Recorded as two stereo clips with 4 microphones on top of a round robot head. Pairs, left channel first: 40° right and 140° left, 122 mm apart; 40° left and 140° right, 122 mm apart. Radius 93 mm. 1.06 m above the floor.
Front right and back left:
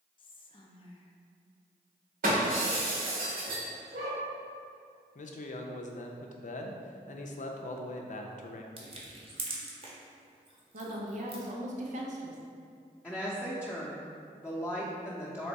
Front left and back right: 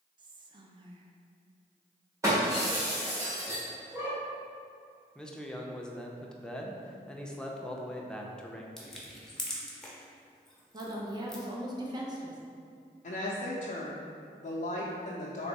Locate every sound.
0.2 s whispering: 90° right, 0.6 m
2.2 s breaking glass: 150° left, 1.7 m
5.2 s a man speaking: 45° right, 0.5 m
8.8 s crushing: 125° left, 1.0 m
10.7 s a woman speaking: 160° left, 0.8 m
13.0 s a woman speaking: 35° left, 0.6 m